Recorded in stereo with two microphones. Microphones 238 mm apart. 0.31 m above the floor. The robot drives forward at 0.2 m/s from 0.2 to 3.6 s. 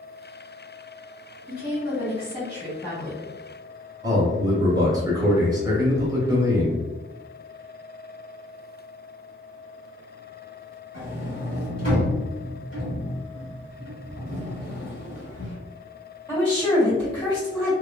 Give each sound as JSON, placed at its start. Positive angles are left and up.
{"t": 1.5, "sound": "a woman speaking", "side_deg": 40, "distance_m": 1.9}
{"t": 4.0, "sound": "a man speaking", "side_deg": -15, "distance_m": 1.1}
{"t": 10.9, "sound": "a sliding door", "side_deg": 50, "distance_m": 1.7}
{"t": 16.3, "sound": "a woman speaking", "side_deg": 10, "distance_m": 1.9}